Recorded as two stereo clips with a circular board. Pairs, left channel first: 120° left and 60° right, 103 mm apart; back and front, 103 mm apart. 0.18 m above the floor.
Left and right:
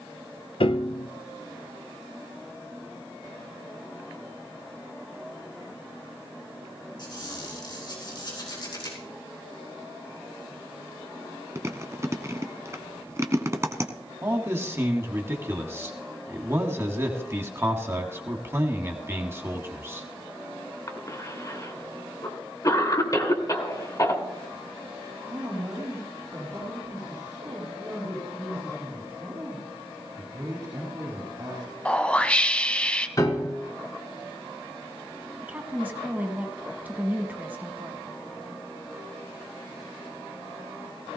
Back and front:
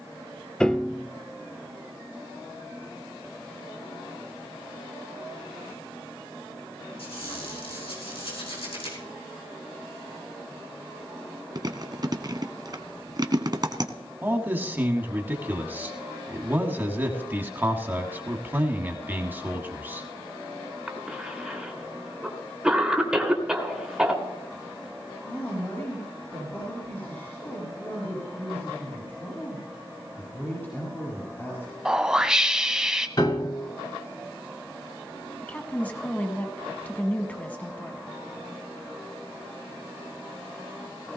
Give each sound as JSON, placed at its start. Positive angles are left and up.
{"t": 0.6, "sound": "a piano", "azimuth_deg": 100, "distance_m": 0.6}
{"t": 7.0, "sound": "a squeak", "azimuth_deg": 160, "distance_m": 5.0}
{"t": 11.6, "sound": "chewing", "azimuth_deg": -15, "distance_m": 1.0}
{"t": 14.2, "sound": "a man speaking", "azimuth_deg": -40, "distance_m": 1.7}
{"t": 20.9, "sound": "a cough", "azimuth_deg": 80, "distance_m": 2.5}
{"t": 25.2, "sound": "a woman speaking", "azimuth_deg": -115, "distance_m": 5.0}
{"t": 31.9, "sound": "a whoosh", "azimuth_deg": 70, "distance_m": 0.7}
{"t": 33.2, "sound": "a piano", "azimuth_deg": 155, "distance_m": 1.4}
{"t": 35.4, "sound": "a woman speaking", "azimuth_deg": -115, "distance_m": 1.4}